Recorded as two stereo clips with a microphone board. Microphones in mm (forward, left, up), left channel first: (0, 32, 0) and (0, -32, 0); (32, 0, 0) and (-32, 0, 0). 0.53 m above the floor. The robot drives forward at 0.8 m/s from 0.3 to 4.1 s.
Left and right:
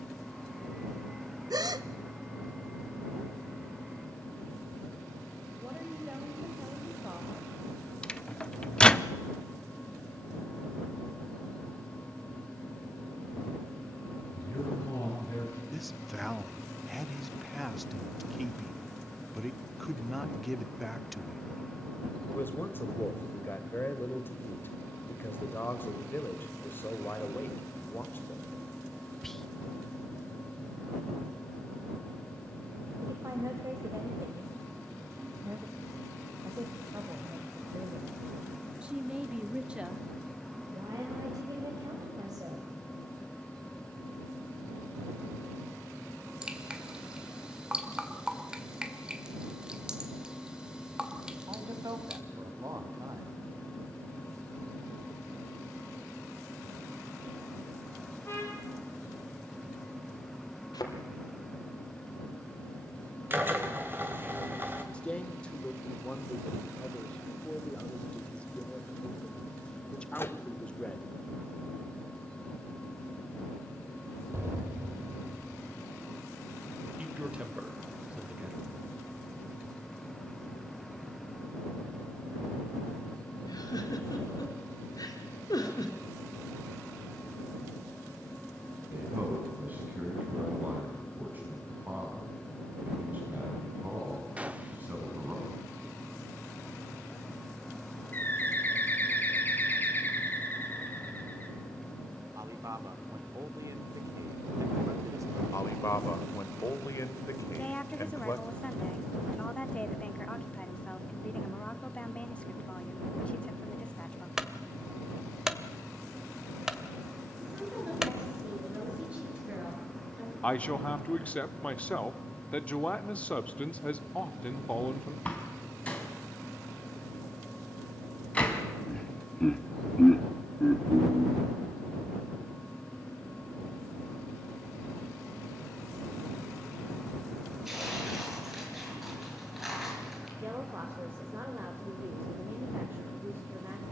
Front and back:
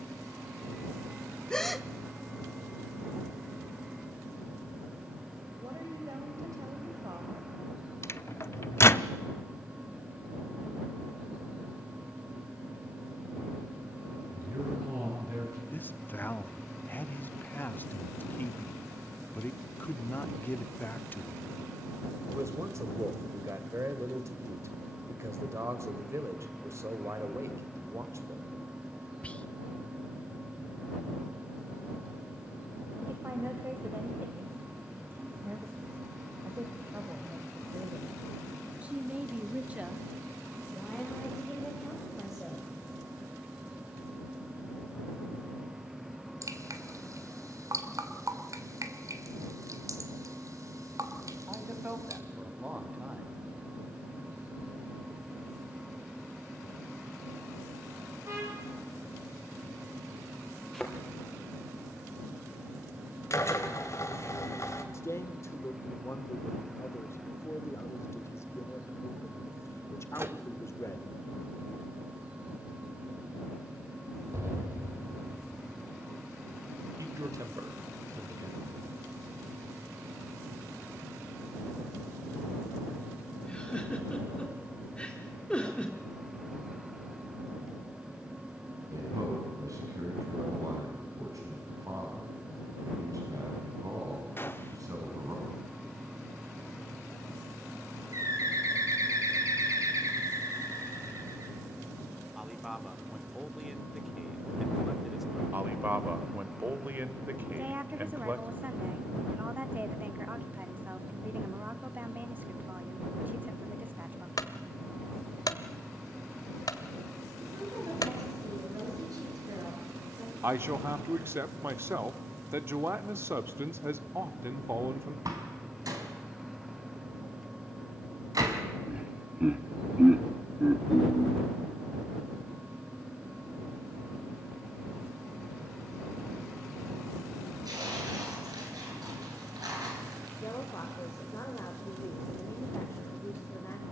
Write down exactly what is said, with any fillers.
What are you going to tell your father? Your mom there. This Vallon had his past in its keeping, but it could not give it back to him. There was once a wolf who got very little to eat because the dogs of the village were so wide awake and watchful. He could find no trace of anything. Nervousness, as if trouble had deserted him. She may be richer. Why am I taking account of myself? I have felt that for a long time. Staying to look from one window to others before the others did his dinner and opened, which outwardly was red. Keep your temper, said the general. In hope of security for my wife, unfortunate father, whose Madame Paul so heroic. Ali Baba went boldly into the cave and collected his treasure. Ali Baba went boldly into the cave. The day after his arrival was Sunday, and all that day the banker occupied himself in reading a Morocco-bound manuscript volume which he took from the dispatch box. I shall have to accept myself that gelatinous substance has often fallen from... Yellow phosphorus is not allowed to be used in the manufacture of use for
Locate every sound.
1.5 s a gasp: 75° right, 0.7 m; by 1.9 s 100° right, 0.7 m
5.6 s a woman speaking: 160° right, 2 m
8.0 s a microwave: 20° left, 0.7 m
14.3 s a man speaking: 140° left, 8 m
15.7 s a man speaking: straight ahead, 0.7 m
22.3 s a man speaking: 145° left, 2 m
29.2 s whispering: 15° left, 0.6 m
33.0 s a woman speaking: 125° right, 2 m
38.8 s a woman speaking: 140° right, 1.1 m
40.7 s a woman speaking: 90° right, 3 m
46.4 s dripping: 165° right, 1.9 m
51.5 s a man speaking: 115° right, 3 m
58.2 s a trumpet: 140° left, 6.5 m
60.7 s a thud: 90° left, 3.5 m
63.3 s a drill: 35° right, 3 m
64.9 s a man speaking: 20° left, 1.9 m
70.2 s a microwave: 135° left, 1.2 m
74.3 s an explosion: 135° right, 1.9 m
77.0 s a man speaking: 160° right, 2.5 m
83.5 s a giggle: 75° left, 3.5 m
88.9 s a man speaking: 150° right, 4.5 m
94.4 s a gunshot: 30° right, 1.1 m
98.1 s a bird: 150° left, 2 m
102.3 s a man speaking: 95° right, 1.3 m
105.5 s a man speaking: 125° left, 1.6 m
107.5 s a woman speaking: 145° left, 1.2 m
114.4 s a clunk: 10° right, 1.3 m
117.4 s a woman speaking: 160° right, 8.5 m
120.4 s a man speaking: 150° left, 1.0 m
125.2 s a door slam: 160° left, 3.5 m
128.9 s laughter: 145° left, 0.7 m
130.9 s a ringtone: 95° right, 5 m
137.7 s tearing paper: 175° right, 7.5 m
140.4 s a woman speaking: 40° right, 2.5 m